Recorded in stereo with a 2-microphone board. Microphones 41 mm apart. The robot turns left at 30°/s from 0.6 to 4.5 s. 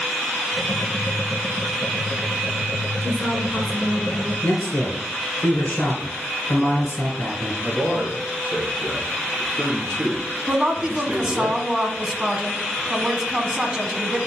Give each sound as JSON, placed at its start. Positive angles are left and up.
{"t": 3.0, "sound": "a woman speaking", "azimuth_deg": 100, "distance_m": 1.7}
{"t": 4.4, "sound": "a man speaking", "side_deg": 35, "distance_m": 2.5}
{"t": 7.6, "sound": "a man speaking", "side_deg": -25, "distance_m": 2.5}
{"t": 10.5, "sound": "a woman speaking", "side_deg": -20, "distance_m": 1.3}